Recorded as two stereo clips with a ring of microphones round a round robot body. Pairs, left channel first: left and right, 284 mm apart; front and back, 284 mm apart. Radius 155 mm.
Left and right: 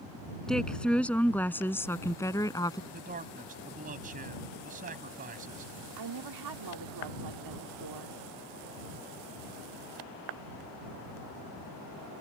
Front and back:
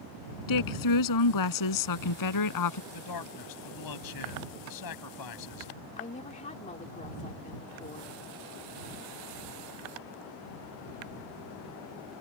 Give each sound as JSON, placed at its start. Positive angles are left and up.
{"t": 0.5, "sound": "a woman speaking", "azimuth_deg": 0}
{"t": 2.9, "sound": "a man speaking", "azimuth_deg": -25}
{"t": 6.0, "sound": "a woman speaking", "azimuth_deg": -70}